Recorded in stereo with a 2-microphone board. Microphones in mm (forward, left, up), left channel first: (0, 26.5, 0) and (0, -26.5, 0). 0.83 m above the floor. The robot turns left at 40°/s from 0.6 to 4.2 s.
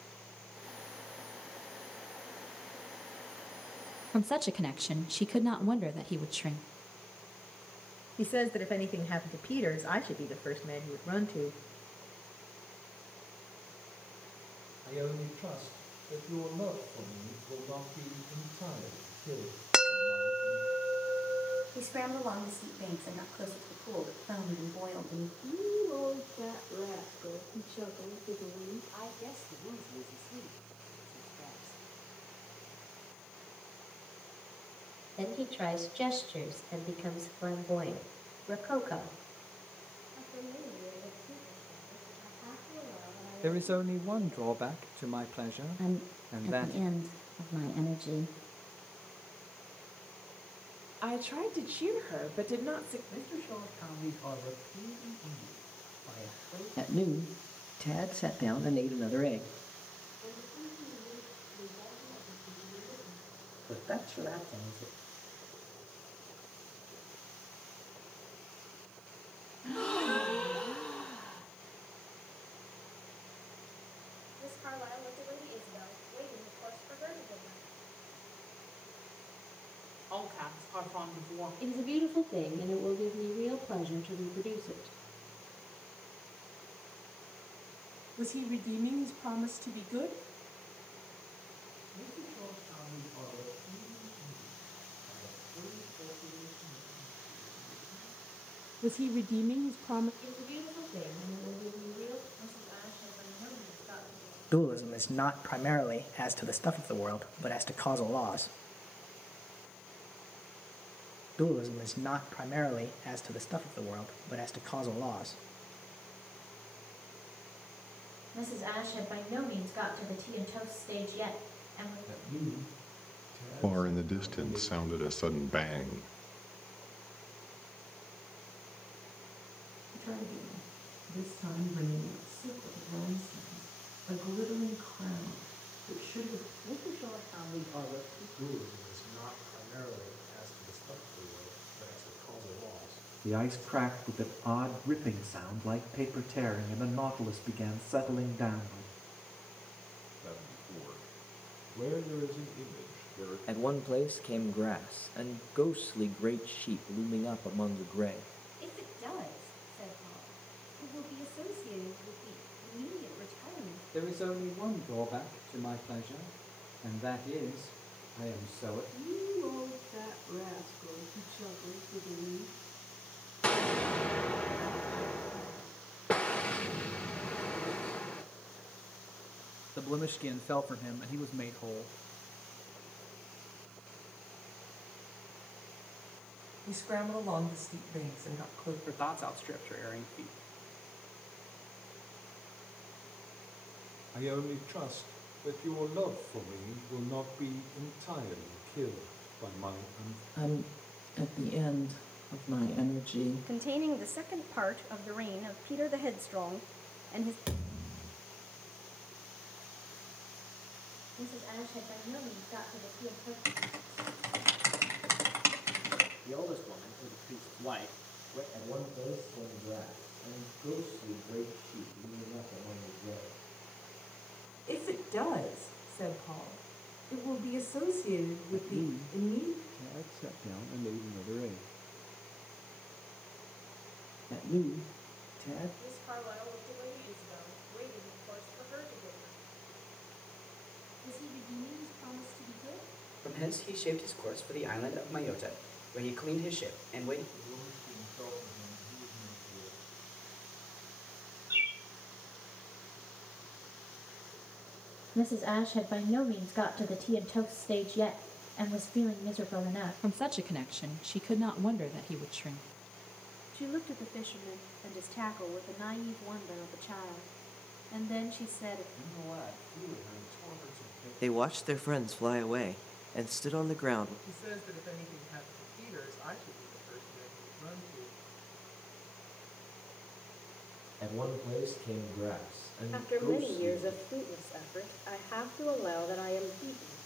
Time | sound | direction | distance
4.1 | a woman speaking | 5° right (ahead or behind) | 0.7 m
8.2 | a woman speaking | 35° left (ahead or behind) | 1.0 m
14.8 | a man speaking | 65° right (ahead or behind) | 4.5 m
19.7 | a bell | 15° right (ahead or behind) | 0.9 m
21.8 | a woman speaking | 60° right (ahead or behind) | 5 m
25.4 | a woman speaking | 10° right (ahead or behind) | 3.5 m
28.9 | a woman speaking | 15° right (ahead or behind) | 6 m
35.2 | a woman speaking | 15° right (ahead or behind) | 4.5 m
40.1 | a woman speaking | 65° right (ahead or behind) | 6.5 m
43.4 | a man speaking | 45° right (ahead or behind) | 0.7 m
45.8 | a woman speaking | 15° right (ahead or behind) | 0.7 m
51.0 | a woman speaking | 35° right (ahead or behind) | 1.6 m
53.1 | a man speaking | 45° left (ahead or behind) | 3 m
56.8 | a man speaking | 25° left (ahead or behind) | 1.1 m
60.2 | a woman speaking | 45° right (ahead or behind) | 4 m
63.7 | a man speaking | 35° right (ahead or behind) | 1.7 m
69.6 | a gasp | 15° left (ahead or behind) | 2 m
74.4 | a woman speaking | 75° right (ahead or behind) | 4.5 m
80.1 | a woman speaking | 35° right (ahead or behind) | 3 m
81.6 | a woman speaking | 20° right (ahead or behind) | 6 m
88.2 | a woman speaking | 65° right (ahead or behind) | 2 m
91.9 | a man speaking | 80° right | 9.5 m
98.8 | a woman speaking | 40° right (ahead or behind) | 0.6 m
100.2 | a woman speaking | 40° right (ahead or behind) | 4.5 m
102.4 | a woman speaking | 55° right (ahead or behind) | 8 m
104.5 | a man speaking | 50° left (ahead or behind) | 0.8 m
111.4 | a man speaking | 5° left (ahead or behind) | 0.8 m
118.3 | a woman speaking | 80° right | 8 m
122.1 | a man speaking | 80° right | 4 m
123.6 | a man speaking | 15° left (ahead or behind) | 0.7 m
129.9 | a woman speaking | 70° right (ahead or behind) | 5 m
136.6 | a man speaking | 50° right (ahead or behind) | 2.5 m
138.4 | a man speaking | 75° right (ahead or behind) | 8 m
143.2 | a man speaking | 40° right (ahead or behind) | 1.7 m
150.2 | a man speaking | 30° right (ahead or behind) | 6.5 m
153.5 | a man speaking | 35° left (ahead or behind) | 0.8 m
158.6 | a woman speaking | 20° right (ahead or behind) | 7 m
163.9 | a man speaking | 5° right (ahead or behind) | 1.9 m
168.9 | a woman speaking | 55° right (ahead or behind) | 6 m
173.4 | an explosion | 25° left (ahead or behind) | 1.8 m
179.8 | a man speaking | 40° left (ahead or behind) | 0.8 m
186.7 | a woman speaking | 70° right (ahead or behind) | 3.5 m
188.9 | a man speaking | 35° left (ahead or behind) | 1.7 m
194.1 | a man speaking | 60° right (ahead or behind) | 2.5 m
200.4 | a woman speaking | 35° left (ahead or behind) | 1.3 m
203.5 | a woman speaking | 50° right (ahead or behind) | 1.0 m
207.5 | a thud | 25° right (ahead or behind) | 2 m
211.2 | a woman speaking | 80° right | 4 m
213.4 | writing | 75° right (ahead or behind) | 1.4 m
216.2 | a man speaking | 20° right (ahead or behind) | 6.5 m
218.5 | a man speaking | 80° right | 6.5 m
224.7 | a woman speaking | 55° left (ahead or behind) | 3 m
228.5 | a man speaking | 10° right (ahead or behind) | 0.7 m
234.3 | a man speaking | 55° left (ahead or behind) | 1.4 m
235.8 | a woman speaking | 75° right (ahead or behind) | 4.5 m
241.0 | a woman speaking | 55° right (ahead or behind) | 8.5 m
243.2 | a man speaking | 20° left (ahead or behind) | 3.5 m
247.3 | a man speaking | 65° right (ahead or behind) | 8.5 m
251.5 | a bird | 55° right (ahead or behind) | 1.2 m
255.2 | a woman speaking | 25° left (ahead or behind) | 1.2 m
260.0 | a woman speaking | 15° right (ahead or behind) | 0.8 m
263.5 | a woman speaking | 35° left (ahead or behind) | 1.7 m
268.9 | a man speaking | 25° left (ahead or behind) | 3.5 m
271.2 | a man speaking | 5° left (ahead or behind) | 0.6 m
274.2 | a woman speaking | 5° right (ahead or behind) | 4 m
281.0 | a man speaking | 40° right (ahead or behind) | 6.5 m
282.9 | a woman speaking | 70° left (ahead or behind) | 2.5 m